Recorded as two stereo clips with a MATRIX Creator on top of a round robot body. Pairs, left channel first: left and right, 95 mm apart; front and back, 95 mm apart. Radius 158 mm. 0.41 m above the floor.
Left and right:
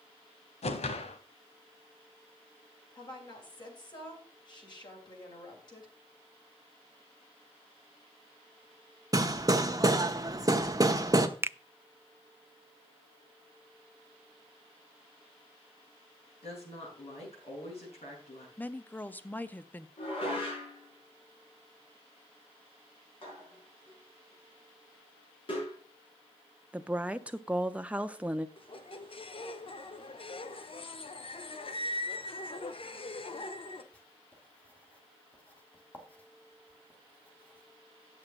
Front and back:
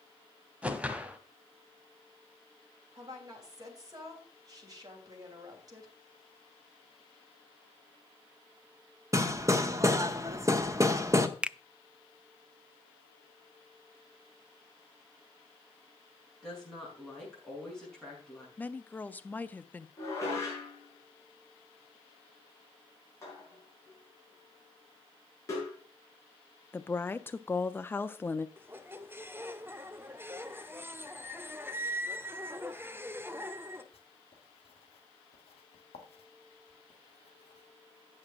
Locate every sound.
0.6 s a whoosh: 100° left, 0.8 m
3.0 s a woman speaking: 130° left, 3.5 m
9.1 s hammering: 130° right, 1.1 m
11.4 s a finger snap: 115° right, 0.5 m
16.4 s a woman speaking: 85° left, 6.5 m
18.6 s a woman speaking: 45° left, 0.8 m
20.0 s dishes clattering: 60° left, 5 m
26.7 s a woman speaking: 30° right, 0.8 m
28.6 s a squeak: 115° left, 1.0 m
33.9 s writing: 15° left, 1.9 m